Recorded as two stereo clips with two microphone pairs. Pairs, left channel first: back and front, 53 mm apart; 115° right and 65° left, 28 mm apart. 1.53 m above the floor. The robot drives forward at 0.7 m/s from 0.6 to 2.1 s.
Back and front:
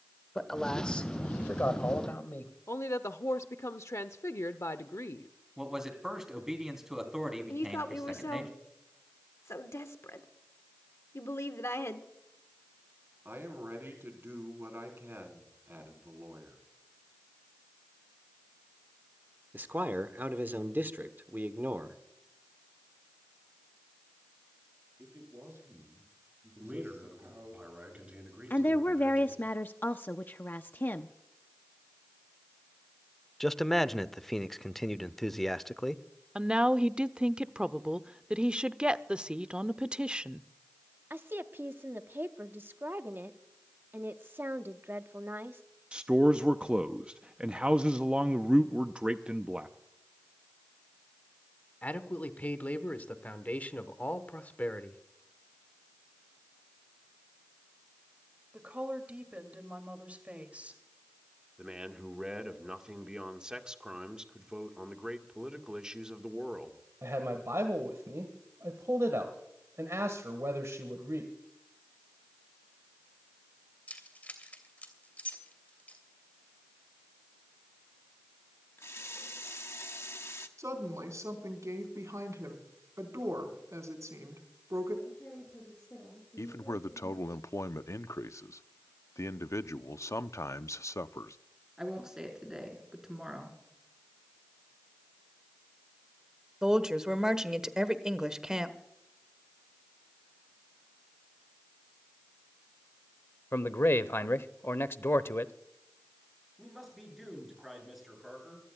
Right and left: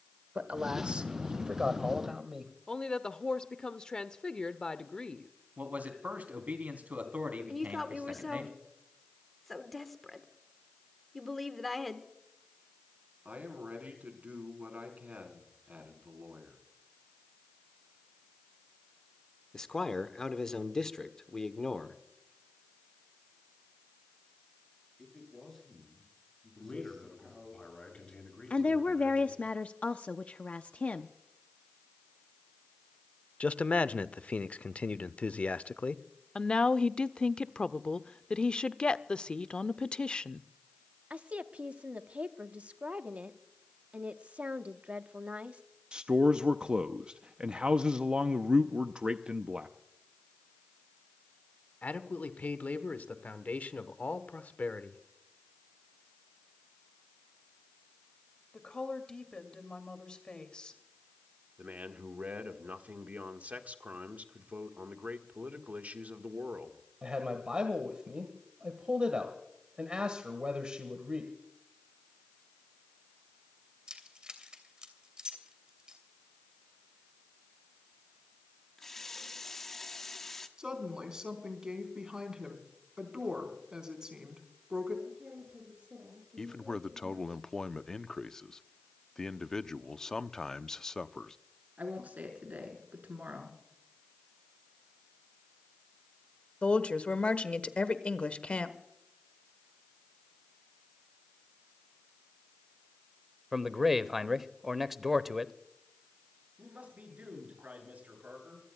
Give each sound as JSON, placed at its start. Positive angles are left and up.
{"t": 0.3, "sound": "a man speaking", "azimuth_deg": 100, "distance_m": 1.2}
{"t": 2.7, "sound": "a woman speaking", "azimuth_deg": -170, "distance_m": 0.6}
{"t": 5.6, "sound": "a man speaking", "azimuth_deg": 80, "distance_m": 3.0}
{"t": 7.5, "sound": "a woman speaking", "azimuth_deg": 155, "distance_m": 1.2}
{"t": 13.2, "sound": "a man speaking", "azimuth_deg": 45, "distance_m": 4.0}
{"t": 19.5, "sound": "a man speaking", "azimuth_deg": -50, "distance_m": 0.9}
{"t": 25.0, "sound": "a man speaking", "azimuth_deg": -35, "distance_m": 7.5}
{"t": 26.6, "sound": "a man speaking", "azimuth_deg": -65, "distance_m": 7.5}
{"t": 28.5, "sound": "a woman speaking", "azimuth_deg": -135, "distance_m": 0.6}
{"t": 33.4, "sound": "a man speaking", "azimuth_deg": -90, "distance_m": 0.5}
{"t": 36.4, "sound": "a woman speaking", "azimuth_deg": -65, "distance_m": 0.5}
{"t": 41.1, "sound": "a woman speaking", "azimuth_deg": 40, "distance_m": 1.0}
{"t": 45.9, "sound": "a man speaking", "azimuth_deg": 55, "distance_m": 0.6}
{"t": 51.8, "sound": "a man speaking", "azimuth_deg": -120, "distance_m": 1.1}
{"t": 58.5, "sound": "a woman speaking", "azimuth_deg": -60, "distance_m": 2.5}
{"t": 61.6, "sound": "a man speaking", "azimuth_deg": 75, "distance_m": 1.5}
{"t": 67.0, "sound": "a man speaking", "azimuth_deg": 10, "distance_m": 1.5}
{"t": 73.9, "sound": "keys jangling", "azimuth_deg": 120, "distance_m": 3.0}
{"t": 78.8, "sound": "a running tap", "azimuth_deg": 170, "distance_m": 1.2}
{"t": 80.6, "sound": "a woman speaking", "azimuth_deg": 0, "distance_m": 4.5}
{"t": 85.0, "sound": "a woman speaking", "azimuth_deg": 120, "distance_m": 6.5}
{"t": 86.4, "sound": "a man speaking", "azimuth_deg": 175, "distance_m": 0.5}
{"t": 91.8, "sound": "a woman speaking", "azimuth_deg": 80, "distance_m": 4.5}
{"t": 96.6, "sound": "a woman speaking", "azimuth_deg": -75, "distance_m": 1.2}
{"t": 103.5, "sound": "a man speaking", "azimuth_deg": 145, "distance_m": 0.8}
{"t": 106.6, "sound": "a man speaking", "azimuth_deg": 90, "distance_m": 8.5}